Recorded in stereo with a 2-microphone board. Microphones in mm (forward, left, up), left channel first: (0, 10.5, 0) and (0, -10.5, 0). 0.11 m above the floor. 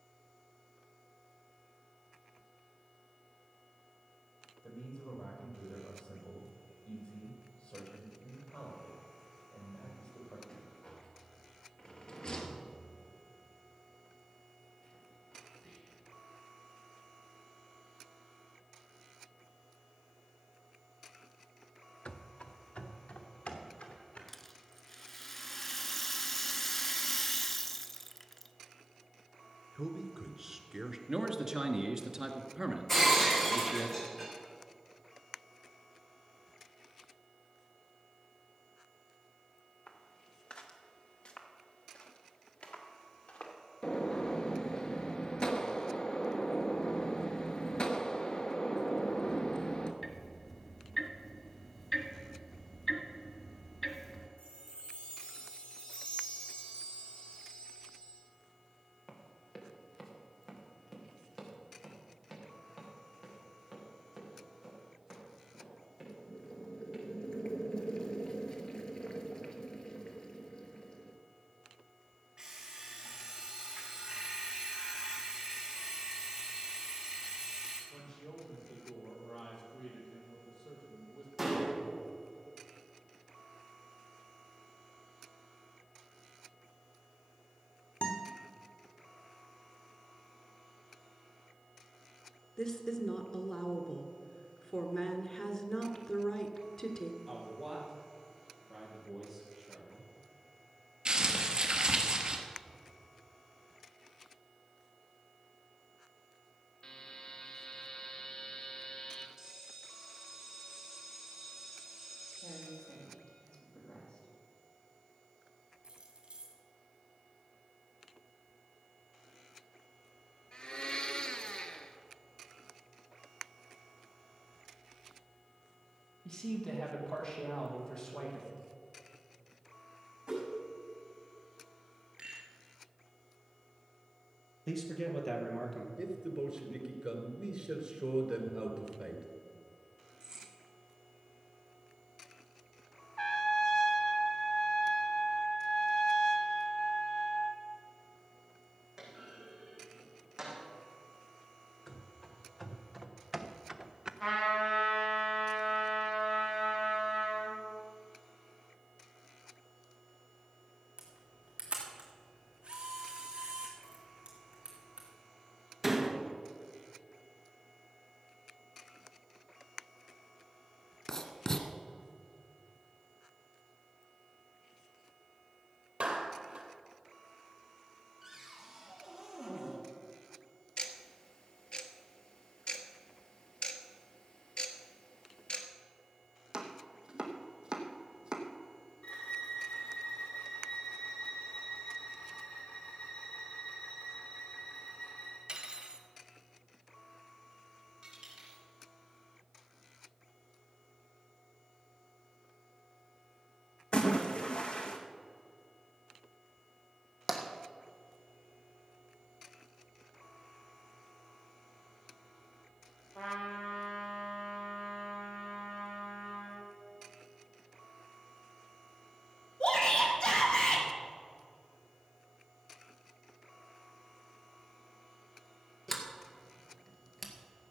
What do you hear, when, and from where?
4.6 s a man speaking: 70° left (ahead or behind), 4 m
10.5 s a rattle: 40° left (ahead or behind), 1.9 m
15.5 s whispering: 30° left (ahead or behind), 6 m
22.1 s running footsteps: 80° left, 0.9 m; by 24.2 s 85° left, 3.5 m
24.3 s a rattle: 15° left (ahead or behind), 0.6 m
29.8 s a man speaking: 15° right (ahead or behind), 1.2 m
31.1 s a man speaking: 30° right (ahead or behind), 1.2 m
32.9 s breaking glass: 10° left (ahead or behind), 3.5 m
39.9 s footsteps: 45° left (ahead or behind), 2.0 m; by 43.5 s 85° left, 3 m
43.8 s a gunshot: 45° left (ahead or behind), 1.1 m
50.0 s ticking: 10° left (ahead or behind), 1.8 m
54.4 s a chime: 80° left, 6 m
59.1 s running footsteps: 20° left (ahead or behind), 3 m; by 67.0 s 15° right (ahead or behind), 7 m
66.0 s boiling: 40° left (ahead or behind), 1.4 m
72.4 s an alarm clock: 35° right (ahead or behind), 6 m
77.9 s a man speaking: 35° left (ahead or behind), 4.5 m
81.4 s a door slam: 10° right (ahead or behind), 5 m
88.0 s a guitar: 80° left, 2 m
92.6 s a woman speaking: 25° left (ahead or behind), 1.4 m
97.3 s a man speaking: centre (ahead or behind), 3.5 m
101.0 s crumpling: 45° right (ahead or behind), 2.0 m
106.8 s a buzzer: 35° left (ahead or behind), 1.4 m
109.4 s a bell: 20° right (ahead or behind), 4 m
112.4 s a woman speaking: 55° left (ahead or behind), 4.5 m
115.8 s keys jangling: 65° right (ahead or behind), 2 m
120.5 s a blender: 50° left (ahead or behind), 1.0 m
126.2 s a man speaking: 35° left (ahead or behind), 3.5 m
130.3 s a whoosh: 50° right (ahead or behind), 5 m
132.2 s a rattle: 45° right (ahead or behind), 2 m
134.7 s a man speaking: 15° left (ahead or behind), 2.5 m
136.0 s a man speaking: 40° right (ahead or behind), 2 m
140.2 s a crack: 30° right (ahead or behind), 6 m
143.2 s a trumpet: 25° left (ahead or behind), 0.9 m
149.0 s a clunk: 25° right (ahead or behind), 5 m
151.9 s running footsteps: 10° left (ahead or behind), 2.5 m; by 154.1 s 40° right (ahead or behind), 0.9 m
154.2 s a trumpet: 10° left (ahead or behind), 5.5 m
161.0 s a camera shutter: 65° right (ahead or behind), 3.5 m
165.8 s a door slam: 10° right (ahead or behind), 1.4 m
171.1 s writing: 25° left (ahead or behind), 1.6 m
176.0 s a clap: 65° right (ahead or behind), 2 m
178.2 s a cupboard door: 20° right (ahead or behind), 3.5 m
180.8 s ticking: 55° left (ahead or behind), 1.2 m
186.5 s chopping: 45° right (ahead or behind), 1.5 m
189.0 s a violin: 85° left, 2.5 m
195.5 s cutlery clinking: 50° right (ahead or behind), 1.5 m
198.0 s a dropped coin: 35° right (ahead or behind), 5.5 m
203.9 s a splash: 55° left (ahead or behind), 1.5 m
207.3 s tapping: 5° right (ahead or behind), 1.7 m
213.2 s a trumpet: 75° left (ahead or behind), 5 m
219.6 s a shout: 50° left (ahead or behind), 4 m
225.9 s a sliding door: 5° left (ahead or behind), 1.9 m